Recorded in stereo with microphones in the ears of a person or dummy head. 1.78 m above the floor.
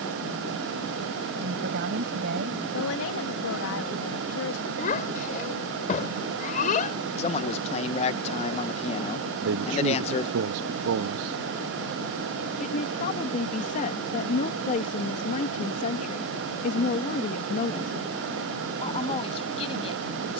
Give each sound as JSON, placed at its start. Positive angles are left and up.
{"t": 1.4, "sound": "a woman speaking", "side_deg": -60}
{"t": 2.7, "sound": "a woman speaking", "side_deg": 65}
{"t": 4.8, "sound": "a child speaking", "side_deg": 50}
{"t": 7.2, "sound": "a man speaking", "side_deg": 40}
{"t": 9.4, "sound": "a man speaking", "side_deg": -60}
{"t": 12.6, "sound": "a woman speaking", "side_deg": 35}
{"t": 18.8, "sound": "a woman speaking", "side_deg": 40}